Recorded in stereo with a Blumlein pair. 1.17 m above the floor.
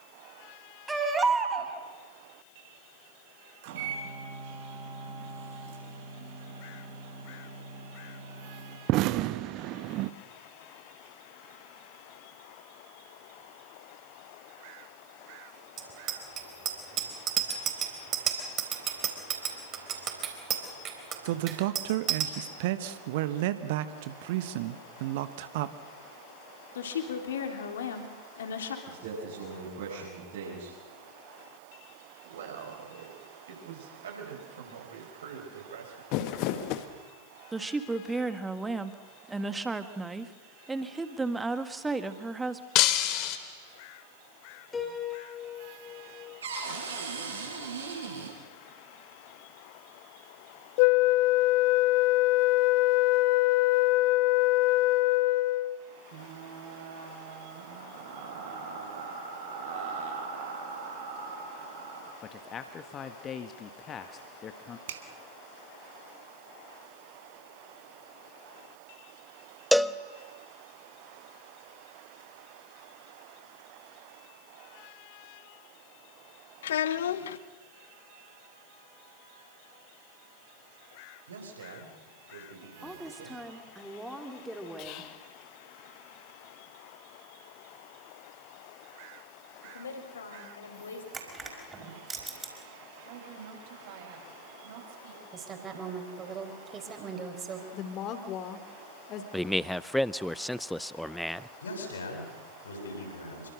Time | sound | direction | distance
0.9 | a baby crying | 10° right | 4 m
3.6 | a microwave | 50° right | 9 m
8.9 | an explosion | 40° right | 0.9 m
15.8 | a bicycle bell | 35° right | 4.5 m
21.2 | a man speaking | 50° right | 1.2 m
26.8 | a woman speaking | 60° left | 3.5 m
28.9 | a man speaking | 55° right | 8 m
32.2 | a man speaking | 65° right | 7 m
36.1 | crumpling | 45° left | 1.7 m
37.5 | a woman speaking | 10° right | 1.8 m
42.8 | breaking glass | 40° left | 1.9 m
44.7 | a piano | 15° left | 3.5 m
46.4 | a cupboard door | 70° right | 9 m
50.8 | a flute | 45° left | 0.6 m
56.1 | frying | 55° right | 5.5 m
62.2 | a man speaking | 25° left | 1.3 m
64.9 | a finger snap | 60° right | 1.8 m
69.7 | a cowbell | straight ahead | 0.8 m
76.6 | a child speaking | 60° left | 1.3 m
81.3 | a man speaking | 70° right | 5.5 m
82.8 | a woman speaking | straight ahead | 3.5 m
84.8 | whispering | 40° left | 2.5 m
89.6 | a woman speaking | 70° left | 4.5 m
91.1 | crushing | 15° right | 5.5 m
93.0 | a woman speaking | 50° right | 7.5 m
95.3 | a woman speaking | 25° right | 5 m
97.7 | a woman speaking | 35° left | 3 m
99.3 | a man speaking | 5° left | 0.6 m
101.6 | a man speaking | 70° left | 8 m